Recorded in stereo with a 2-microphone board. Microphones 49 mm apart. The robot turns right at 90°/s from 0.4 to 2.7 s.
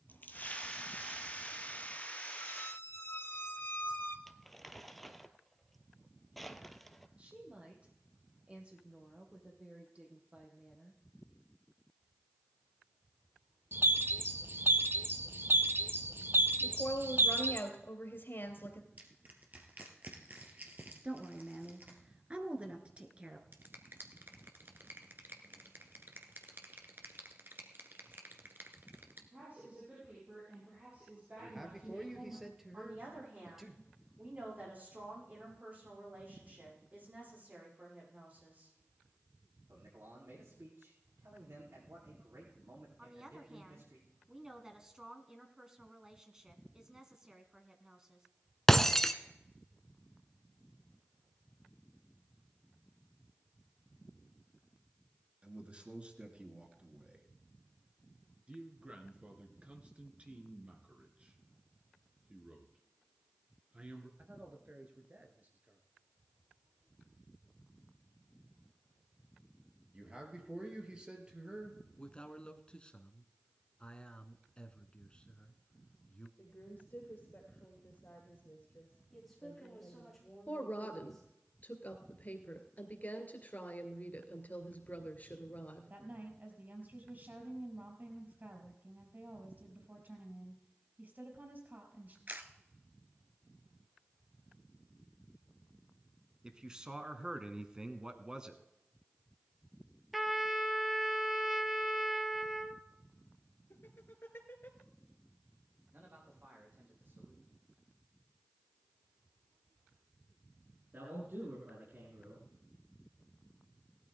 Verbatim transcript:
"She might," answered Nora with a very dignified manner. The coil was running out over his hands like a... Don't worry, Mammy. I'm old enough to take care of it. Perhaps it was a good paper, and perhaps it was bad enough to make you, he said to her. On the other hand, we know that a strong interpersonal relationship is necessary for hypnosis. So Nicolon made a speech telling them at what a great moment in the other hand, history. We know that a strong interpersonal relationship is necessary for hypnosis. And with a slow step, he walked away. Dear Grandfather Constantine Makarich, he wrote, I am... I thought all the fairies were dead, Missus Darling. You have before you, he said to her. With our love to some, I am ever, dear sir, you... The groom stood respectfully beside his mistress. He had spoken with so much warmth. Poor Rawdon took up the paper and began to try and read it until his brother should arrive. That night, as the youngsters were shouting and romping and skylarking, as they always did before turning in, he stood upon his cot and... If you saw or heard anything, what was it? None about the fire attempted to salute. That won't do, replied the kangaroo.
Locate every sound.
0.1 s a splash: 45° left (ahead or behind), 1.1 m; by 2.0 s 75° right (ahead or behind), 1.1 m
2.4 s a squeak: 60° left (ahead or behind), 0.9 m
4.3 s crumpling: centre (ahead or behind), 0.8 m
7.2 s a woman speaking: 30° right (ahead or behind), 4.5 m
13.7 s a bird: 55° right (ahead or behind), 1.0 m
16.6 s a woman speaking: 55° left (ahead or behind), 2.5 m
19.0 s crushing: 35° right (ahead or behind), 2.5 m
21.0 s a woman speaking: 30° right (ahead or behind), 2 m
23.5 s a finger snap: 50° right (ahead or behind), 1.4 m
29.3 s a woman speaking: 35° right (ahead or behind), 7.5 m
31.4 s a man speaking: 10° right (ahead or behind), 3 m
32.7 s a woman speaking: 40° right (ahead or behind), 9 m
39.7 s a man speaking: 80° right, 8.5 m
43.0 s a woman speaking: 15° right (ahead or behind), 1.7 m
48.7 s breaking glass: 10° left (ahead or behind), 0.8 m
55.4 s a man speaking: 25° right (ahead or behind), 2.5 m
58.5 s a man speaking: 30° right (ahead or behind), 2.5 m
64.2 s a man speaking: 40° right (ahead or behind), 2.5 m
69.9 s a man speaking: 25° right (ahead or behind), 3.5 m
72.0 s a man speaking: 20° left (ahead or behind), 1.3 m
76.4 s a woman speaking: 40° left (ahead or behind), 4.5 m
79.1 s a woman speaking: centre (ahead or behind), 9 m
80.5 s a woman speaking: 40° left (ahead or behind), 2 m
85.9 s a woman speaking: 40° right (ahead or behind), 4 m
92.3 s a camera shutter: 40° right (ahead or behind), 1.1 m
96.4 s a man speaking: 15° right (ahead or behind), 1.3 m
100.1 s a trumpet: centre (ahead or behind), 0.8 m
103.7 s laughter: 60° left (ahead or behind), 2.5 m
105.9 s a man speaking: 50° right (ahead or behind), 7 m
110.9 s a man speaking: 50° right (ahead or behind), 6 m